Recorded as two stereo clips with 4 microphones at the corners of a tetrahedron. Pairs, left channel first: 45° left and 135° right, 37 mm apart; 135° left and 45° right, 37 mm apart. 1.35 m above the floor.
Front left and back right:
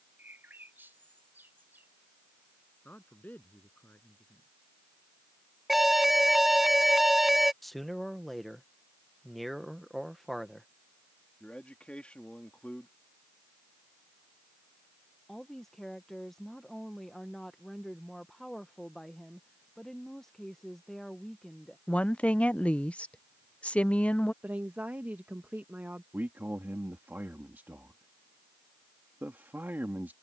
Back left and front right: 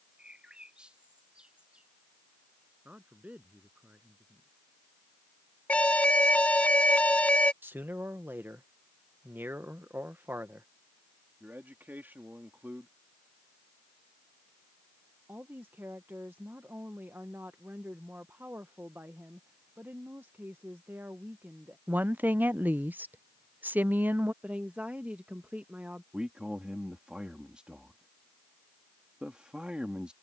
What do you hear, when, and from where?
0.2 s a bird: 110° right
2.9 s a man speaking: 5° left
5.7 s an alarm: 145° left
7.6 s a man speaking: 45° right
11.4 s a man speaking: 15° right
15.3 s a woman speaking: 35° right
21.9 s a woman speaking: 15° right
24.4 s a woman speaking: 95° right
26.1 s a man speaking: 110° right